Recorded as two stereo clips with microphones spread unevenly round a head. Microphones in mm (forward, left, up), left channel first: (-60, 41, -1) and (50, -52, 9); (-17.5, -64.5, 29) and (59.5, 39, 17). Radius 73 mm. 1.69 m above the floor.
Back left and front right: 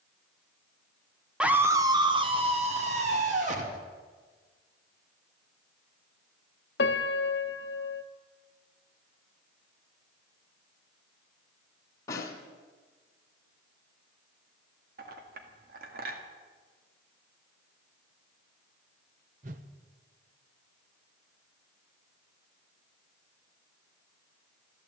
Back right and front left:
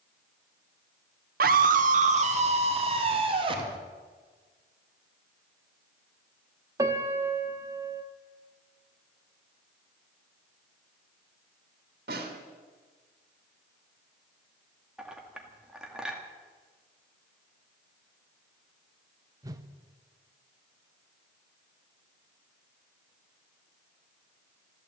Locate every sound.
1.4 s a scream: 45° left, 1.1 m; by 3.8 s straight ahead, 3 m
6.8 s a piano: 120° left, 0.9 m
12.1 s a snare drum: 70° left, 3 m
15.0 s a clink: 35° right, 1.9 m
19.4 s a whoosh: 10° right, 1.0 m